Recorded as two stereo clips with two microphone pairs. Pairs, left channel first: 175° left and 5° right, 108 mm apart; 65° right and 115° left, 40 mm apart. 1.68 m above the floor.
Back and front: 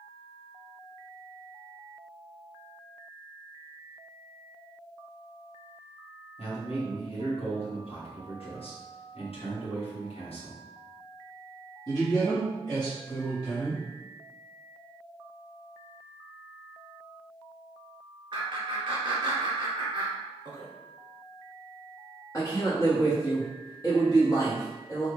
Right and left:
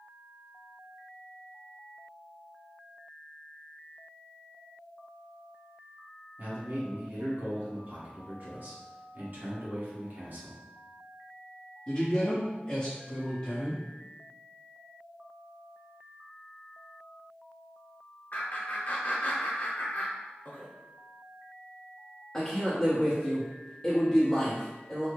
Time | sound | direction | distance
6.4 | a man speaking | 150° left | 1.2 m
11.9 | a man speaking | 125° right | 0.8 m
18.3 | laughter | 30° right | 0.7 m
22.3 | a man speaking | 135° right | 0.8 m